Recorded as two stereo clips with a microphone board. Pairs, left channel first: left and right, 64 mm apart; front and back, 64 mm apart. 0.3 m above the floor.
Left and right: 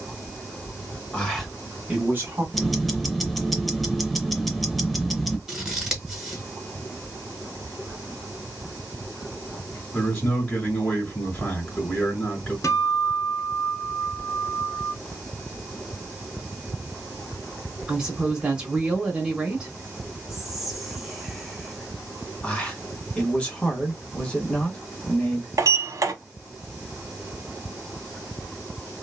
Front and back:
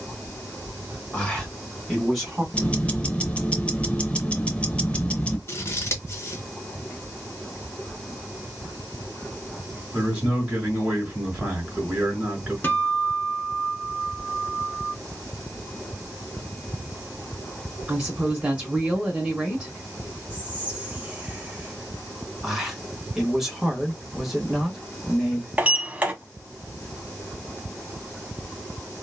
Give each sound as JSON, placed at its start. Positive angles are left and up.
{"t": 1.1, "sound": "a man speaking", "azimuth_deg": 40, "distance_m": 1.2}
{"t": 2.5, "sound": "ticking", "azimuth_deg": 0, "distance_m": 0.5}
{"t": 5.5, "sound": "scissors", "azimuth_deg": -10, "distance_m": 1.2}
{"t": 9.9, "sound": "a man speaking", "azimuth_deg": 125, "distance_m": 1.5}
{"t": 12.6, "sound": "a guitar", "azimuth_deg": 55, "distance_m": 0.9}
{"t": 17.9, "sound": "a woman speaking", "azimuth_deg": -140, "distance_m": 1.2}
{"t": 20.3, "sound": "whispering", "azimuth_deg": -170, "distance_m": 0.9}
{"t": 22.4, "sound": "a man speaking", "azimuth_deg": 105, "distance_m": 0.9}
{"t": 25.6, "sound": "a sliding door", "azimuth_deg": -115, "distance_m": 0.7}